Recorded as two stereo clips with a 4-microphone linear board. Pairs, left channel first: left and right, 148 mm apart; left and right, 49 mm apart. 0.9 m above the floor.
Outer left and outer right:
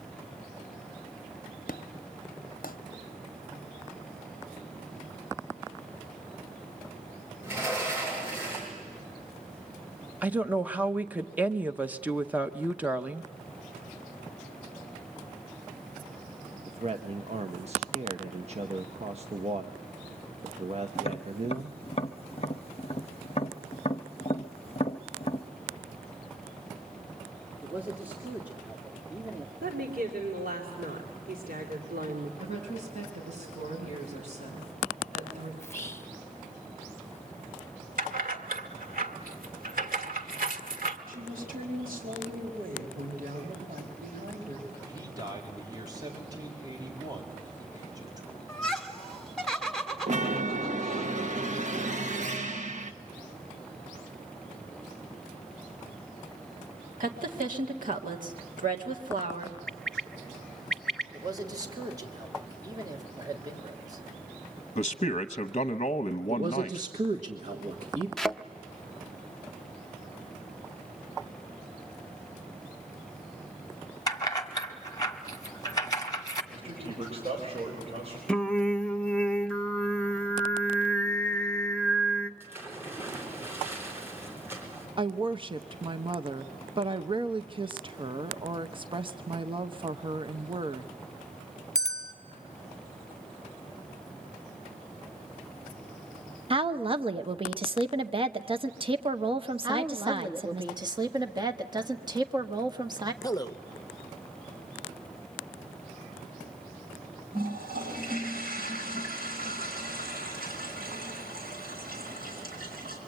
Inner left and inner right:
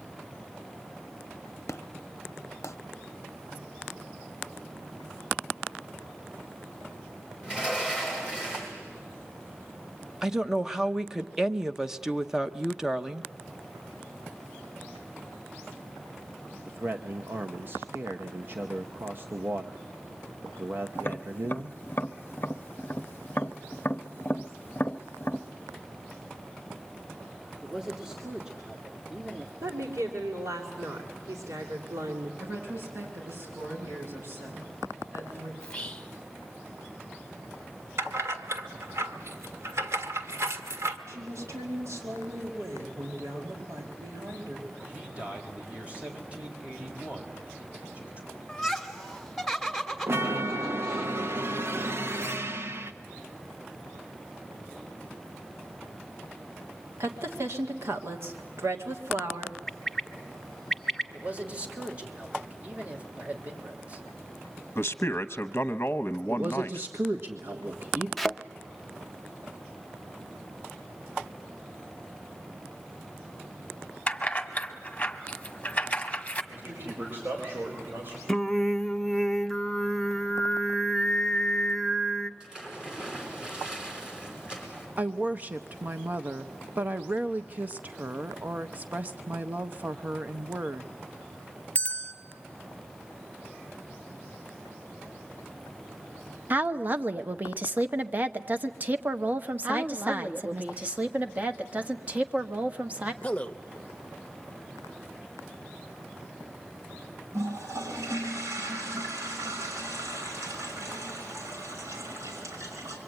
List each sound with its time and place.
1.7 s an explosion: 70° left (ahead or behind), 0.6 m
7.4 s a sliding door: 15° right (ahead or behind), 8.5 m
10.2 s a woman speaking: 10° right (ahead or behind), 0.8 m
16.7 s a man speaking: 45° right (ahead or behind), 1.0 m
20.9 s tapping: 40° left (ahead or behind), 0.8 m
27.6 s a man speaking: 10° right (ahead or behind), 2 m
29.6 s a woman speaking: 80° right, 3 m
32.4 s a woman speaking: 50° right (ahead or behind), 8.5 m
35.6 s whispering: 15° left (ahead or behind), 0.9 m
38.0 s keys jangling: 70° right (ahead or behind), 1.8 m
41.1 s a woman speaking: 75° right (ahead or behind), 5.5 m
44.8 s a man speaking: 25° right (ahead or behind), 4.5 m
48.5 s laughter: 5° left (ahead or behind), 2.5 m
50.1 s a chime: 55° right (ahead or behind), 1.1 m
57.0 s a woman speaking: 65° right (ahead or behind), 2 m
59.7 s a bird: 5° left (ahead or behind), 0.9 m
61.1 s a man speaking: 25° right (ahead or behind), 3 m
64.8 s a man speaking: 45° left (ahead or behind), 0.8 m
66.3 s a man speaking: 55° right (ahead or behind), 1.5 m
68.2 s a thud: 5° left (ahead or behind), 0.6 m
74.1 s keys jangling: 25° left (ahead or behind), 1.4 m
76.5 s a man speaking: 45° right (ahead or behind), 5 m
78.3 s singing: 5° left (ahead or behind), 0.9 m
82.4 s a splash: 15° right (ahead or behind), 4.5 m
85.0 s a woman speaking: 35° right (ahead or behind), 0.8 m
91.8 s a bell: 20° left (ahead or behind), 1.2 m
96.5 s a woman speaking: 35° right (ahead or behind), 0.9 m
99.6 s a woman speaking: 30° right (ahead or behind), 1.6 m
103.2 s a man speaking: 25° left (ahead or behind), 1.0 m
107.3 s a toilet flushing: 85° right, 6 m